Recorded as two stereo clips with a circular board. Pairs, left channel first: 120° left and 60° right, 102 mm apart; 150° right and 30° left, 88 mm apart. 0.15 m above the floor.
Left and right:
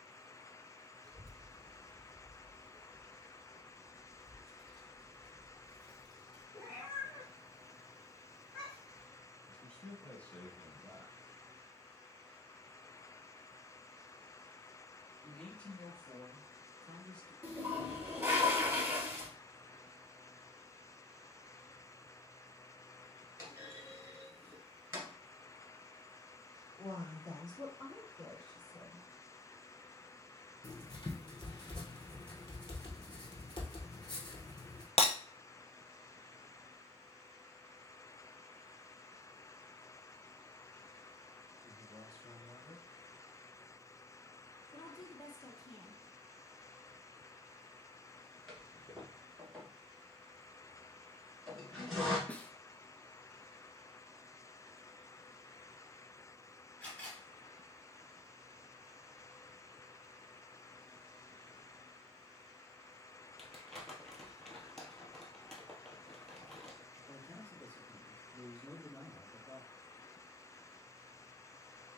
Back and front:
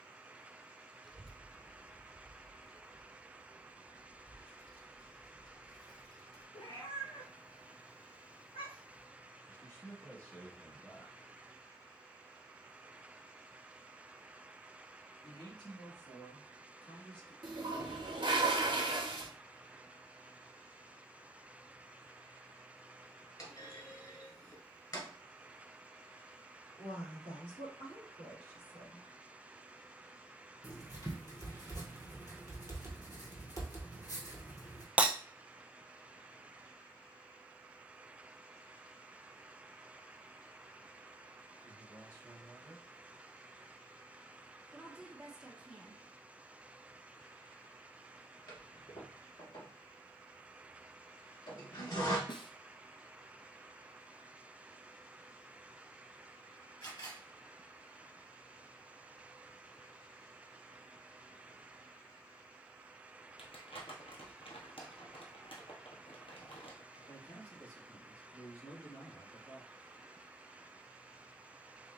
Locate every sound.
1.0 s a child speaking: 55° right, 0.9 m; by 6.4 s 150° right, 2.5 m
6.5 s a cat meowing: 160° right, 2.0 m
9.5 s a man speaking: 175° right, 1.2 m
15.2 s a man speaking: 160° right, 2 m
17.4 s a toilet flushing: 5° left, 1.0 m
23.4 s a clunk: 120° right, 1.6 m
26.8 s a woman speaking: 155° right, 3.5 m
30.6 s writing: 165° left, 1.6 m
35.0 s breaking glass: 105° left, 0.7 m
41.6 s a man speaking: 165° left, 2.0 m
44.7 s a woman speaking: 110° left, 1.5 m
48.5 s a toilet flushing: 155° right, 1.9 m
52.3 s a snare drum: 165° right, 0.6 m
56.8 s a camera shutter: 165° right, 2 m
63.4 s crumpling: 155° right, 1.3 m
67.1 s a man speaking: 170° right, 2 m